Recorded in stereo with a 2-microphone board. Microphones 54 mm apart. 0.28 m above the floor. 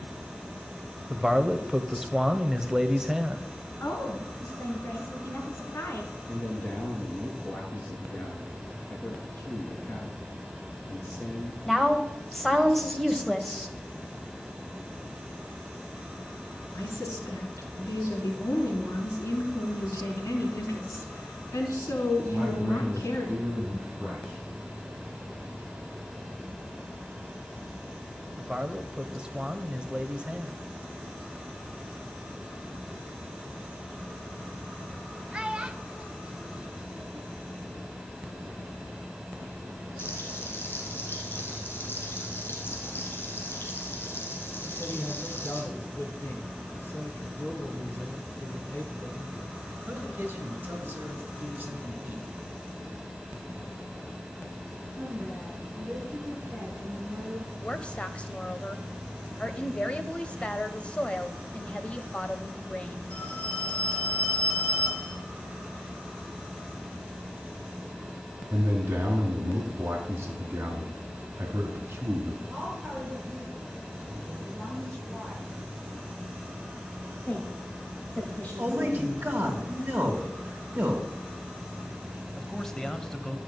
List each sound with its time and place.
1.1 s a man speaking: 10° right (ahead or behind), 0.9 m
3.8 s a woman speaking: 55° left (ahead or behind), 3 m
6.3 s a man speaking: 25° left (ahead or behind), 4.5 m
11.7 s a woman speaking: 5° left (ahead or behind), 1.3 m
16.8 s a woman speaking: 70° left (ahead or behind), 3 m
22.3 s a man speaking: 20° right (ahead or behind), 8 m
28.4 s a man speaking: 20° right (ahead or behind), 1.0 m
35.3 s a child speaking: 20° right (ahead or behind), 1.0 m
40.0 s frying: 45° left (ahead or behind), 2.5 m
44.6 s a man speaking: 45° left (ahead or behind), 2.5 m
49.9 s a man speaking: 35° right (ahead or behind), 3.5 m
55.0 s a woman speaking: 25° right (ahead or behind), 8 m
57.6 s a woman speaking: 20° left (ahead or behind), 1.0 m
63.1 s a phone ringing: 25° left (ahead or behind), 4.5 m
68.5 s a man speaking: 35° right (ahead or behind), 2 m
72.5 s a woman speaking: 5° left (ahead or behind), 7 m
77.3 s a woman speaking: 25° left (ahead or behind), 1.9 m
78.6 s a man speaking: 35° right (ahead or behind), 1.9 m
82.4 s a man speaking: 10° left (ahead or behind), 1.1 m